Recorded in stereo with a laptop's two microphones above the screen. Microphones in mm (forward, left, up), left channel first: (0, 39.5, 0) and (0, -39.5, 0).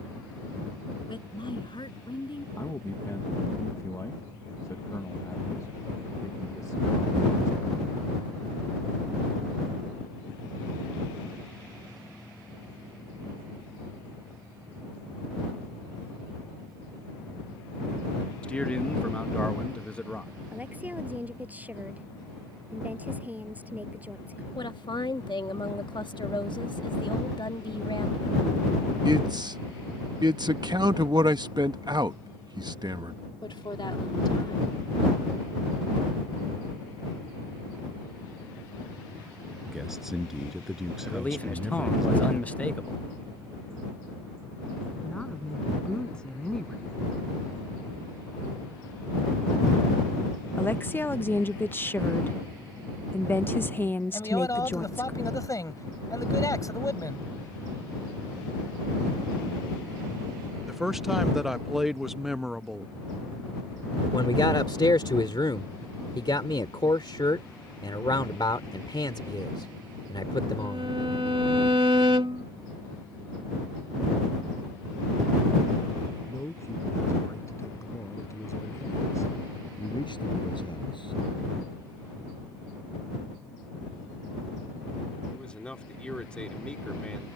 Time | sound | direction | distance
1.1 | a woman speaking | 75° left (ahead or behind) | ?
2.6 | a man speaking | 40° left (ahead or behind) | ?
18.4 | a man speaking | 15° left (ahead or behind) | ?
20.5 | a woman speaking | 20° right (ahead or behind) | ?
24.6 | a woman speaking | 70° left (ahead or behind) | ?
29.1 | a man speaking | 60° right (ahead or behind) | ?
33.4 | a woman speaking | 70° left (ahead or behind) | ?
39.6 | a man speaking | 5° right (ahead or behind) | ?
41.1 | a man speaking | 15° left (ahead or behind) | ?
45.0 | a woman speaking | 10° left (ahead or behind) | ?
50.6 | a woman speaking | 25° left (ahead or behind) | ?
54.1 | a man speaking | 45° left (ahead or behind) | ?
60.7 | a man speaking | 5° right (ahead or behind) | ?
64.1 | a man speaking | 65° left (ahead or behind) | ?
70.6 | a violin | 85° right | ?
76.3 | a man speaking | 35° left (ahead or behind) | ?
79.8 | a man speaking | 75° left (ahead or behind) | ?
85.3 | a man speaking | 15° left (ahead or behind) | ?